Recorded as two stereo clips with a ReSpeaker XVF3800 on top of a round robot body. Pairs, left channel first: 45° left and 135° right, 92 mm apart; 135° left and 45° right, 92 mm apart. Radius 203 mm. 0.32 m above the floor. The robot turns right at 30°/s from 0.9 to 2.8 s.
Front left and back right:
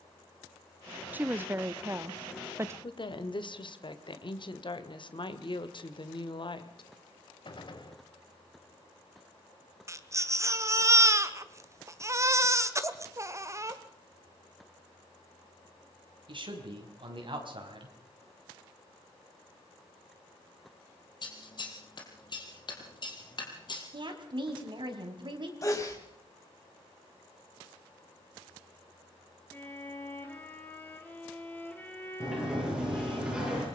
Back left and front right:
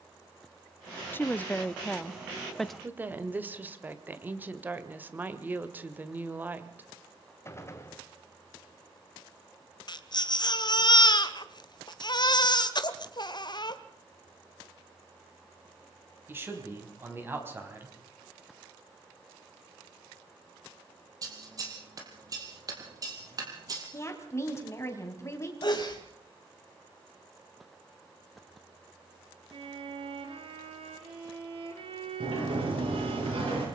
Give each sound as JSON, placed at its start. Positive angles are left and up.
{"t": 1.1, "sound": "a woman speaking", "azimuth_deg": 175, "distance_m": 0.9}
{"t": 2.8, "sound": "a woman speaking", "azimuth_deg": 25, "distance_m": 2.0}
{"t": 7.5, "sound": "a gunshot", "azimuth_deg": 75, "distance_m": 2.0}
{"t": 9.9, "sound": "a baby crying", "azimuth_deg": 170, "distance_m": 1.5}
{"t": 16.3, "sound": "a man speaking", "azimuth_deg": -110, "distance_m": 5.0}
{"t": 21.2, "sound": "scissors", "azimuth_deg": 5, "distance_m": 3.5}
{"t": 23.9, "sound": "a woman speaking", "azimuth_deg": -165, "distance_m": 4.0}
{"t": 25.6, "sound": "a sneeze", "azimuth_deg": 100, "distance_m": 3.5}
{"t": 29.5, "sound": "a violin", "azimuth_deg": -25, "distance_m": 2.5}
{"t": 32.2, "sound": "a sliding door", "azimuth_deg": -55, "distance_m": 9.5}